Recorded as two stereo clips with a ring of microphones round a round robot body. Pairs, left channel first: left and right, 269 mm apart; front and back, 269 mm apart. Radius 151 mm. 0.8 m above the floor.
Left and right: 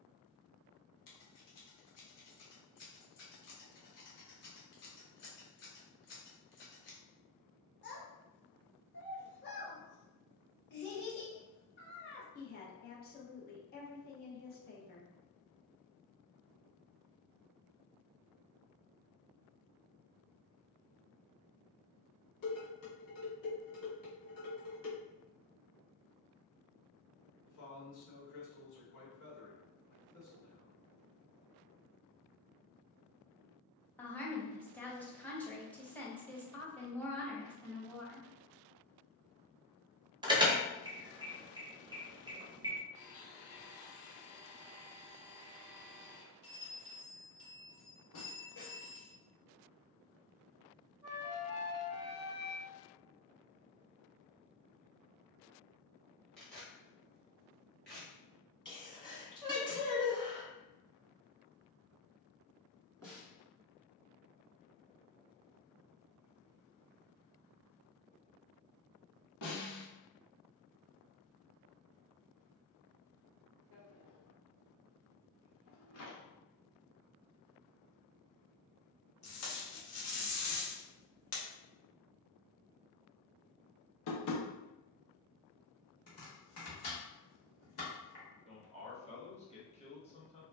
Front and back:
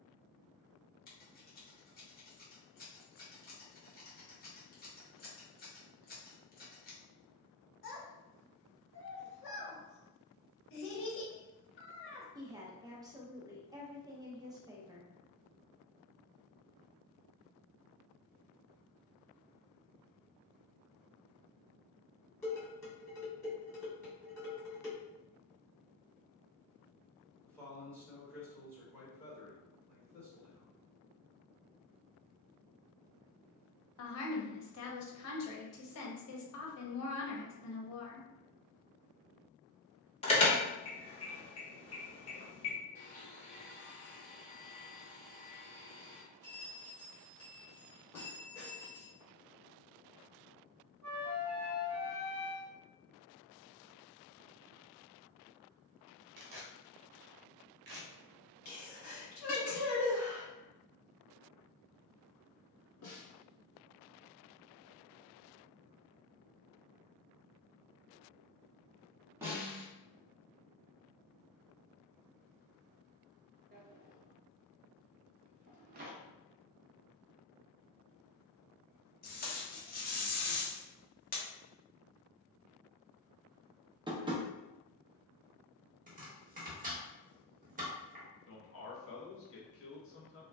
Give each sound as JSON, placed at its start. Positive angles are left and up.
{"t": 1.1, "sound": "scissors", "azimuth_deg": 60, "distance_m": 1.1}
{"t": 7.8, "sound": "a child speaking", "azimuth_deg": 40, "distance_m": 1.4}
{"t": 12.3, "sound": "a woman speaking", "azimuth_deg": 110, "distance_m": 0.6}
{"t": 22.4, "sound": "dishes clattering", "azimuth_deg": 80, "distance_m": 1.7}
{"t": 27.4, "sound": "a man speaking", "azimuth_deg": 85, "distance_m": 1.4}
{"t": 34.0, "sound": "a woman speaking", "azimuth_deg": 5, "distance_m": 0.8}
{"t": 40.2, "sound": "an alarm", "azimuth_deg": -40, "distance_m": 0.7}
{"t": 43.0, "sound": "a blender", "azimuth_deg": 60, "distance_m": 1.2}
{"t": 46.4, "sound": "a bell", "azimuth_deg": 80, "distance_m": 1.4}
{"t": 51.0, "sound": "a flute", "azimuth_deg": -160, "distance_m": 0.7}
{"t": 56.4, "sound": "tearing paper", "azimuth_deg": 175, "distance_m": 0.7}
{"t": 58.6, "sound": "a sneeze", "azimuth_deg": 20, "distance_m": 1.5}
{"t": 63.0, "sound": "a snare drum", "azimuth_deg": 10, "distance_m": 1.4}
{"t": 69.4, "sound": "a snare drum", "azimuth_deg": 100, "distance_m": 1.2}
{"t": 73.7, "sound": "a drawer", "azimuth_deg": 125, "distance_m": 0.5}
{"t": 79.2, "sound": "tape being pulled", "azimuth_deg": 60, "distance_m": 0.9}
{"t": 84.1, "sound": "tapping", "azimuth_deg": 105, "distance_m": 0.6}
{"t": 86.1, "sound": "chopping", "azimuth_deg": 120, "distance_m": 1.2}
{"t": 88.5, "sound": "a man speaking", "azimuth_deg": 25, "distance_m": 1.1}